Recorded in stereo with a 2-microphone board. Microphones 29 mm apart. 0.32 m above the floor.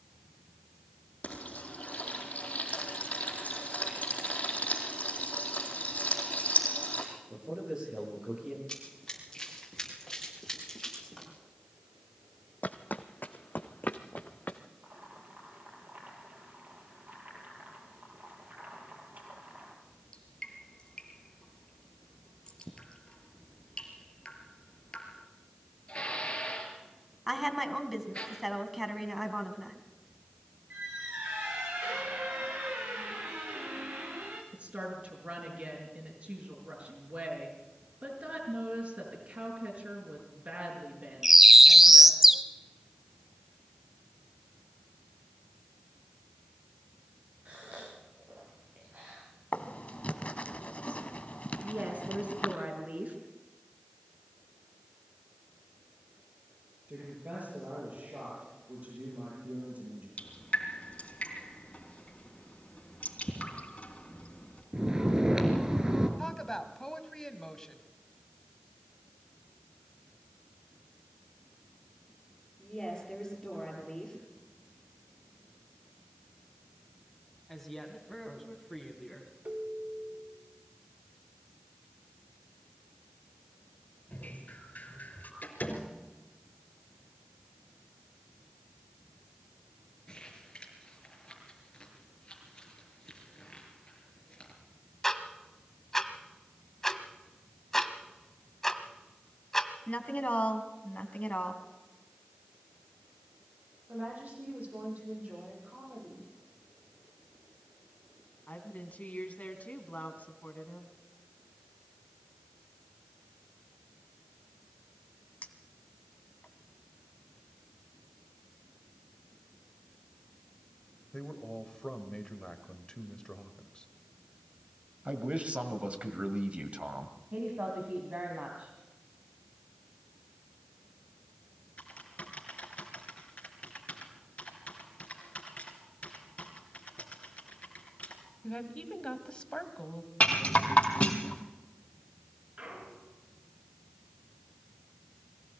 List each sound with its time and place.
1.2 s frying: 60° left (ahead or behind), 4.5 m
7.3 s a man speaking: 30° right (ahead or behind), 7.5 m
8.7 s running footsteps: 20° left (ahead or behind), 5 m; by 11.3 s 15° left (ahead or behind), 8.5 m
12.6 s footsteps: 65° left (ahead or behind), 0.9 m
14.8 s boiling: 65° right (ahead or behind), 6 m
19.8 s dripping: 35° left (ahead or behind), 3 m
25.9 s dishes clattering: 40° left (ahead or behind), 4 m
27.3 s a woman speaking: 5° right (ahead or behind), 2.5 m
30.7 s a squeak: 65° right (ahead or behind), 3.5 m
34.5 s a woman speaking: 60° right (ahead or behind), 5 m
41.2 s a bird: 10° right (ahead or behind), 0.7 m
47.5 s a gasp: 60° right (ahead or behind), 10 m
49.5 s writing: 55° left (ahead or behind), 1.1 m
51.6 s a woman speaking: 60° right (ahead or behind), 5 m
56.9 s a man speaking: 75° right (ahead or behind), 8.5 m
60.2 s dripping: 50° left (ahead or behind), 3.5 m
64.7 s snoring: 20° right (ahead or behind), 2.5 m
66.2 s a woman speaking: 20° left (ahead or behind), 1.8 m
72.6 s a woman speaking: 20° left (ahead or behind), 7.5 m
77.5 s a woman speaking: 5° left (ahead or behind), 2.5 m
79.5 s a ringtone: 45° right (ahead or behind), 1.1 m
84.1 s dripping: 60° left (ahead or behind), 5 m
85.4 s a door slam: 75° left (ahead or behind), 4 m
90.1 s crumpling: 30° left (ahead or behind), 5 m
95.0 s ticking: 15° left (ahead or behind), 1.3 m
99.9 s a woman speaking: 60° left (ahead or behind), 2.5 m
103.9 s a woman speaking: 60° right (ahead or behind), 9.5 m
108.5 s a woman speaking: 60° left (ahead or behind), 3 m
115.4 s a clink: 50° left (ahead or behind), 1.7 m
121.1 s a man speaking: 30° left (ahead or behind), 1.7 m
125.0 s a man speaking: 50° right (ahead or behind), 1.6 m
127.3 s a woman speaking: 60° right (ahead or behind), 2.5 m
131.8 s typing on a keyboard: 55° left (ahead or behind), 3 m
138.4 s a woman speaking: 35° left (ahead or behind), 1.7 m
140.2 s a rattle: 50° left (ahead or behind), 2.5 m
142.6 s a clunk: 50° right (ahead or behind), 4.5 m